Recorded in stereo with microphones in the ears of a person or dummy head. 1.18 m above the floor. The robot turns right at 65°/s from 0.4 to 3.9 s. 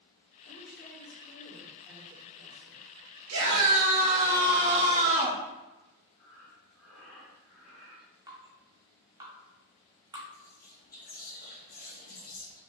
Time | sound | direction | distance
0.5 | a woman speaking | 120° left | 1.4 m
3.3 | a scream | 80° right | 1.4 m
6.2 | breathing | centre (ahead or behind) | 1.6 m
8.3 | dripping | 20° right (ahead or behind) | 1.1 m
10.3 | whispering | 35° left (ahead or behind) | 0.8 m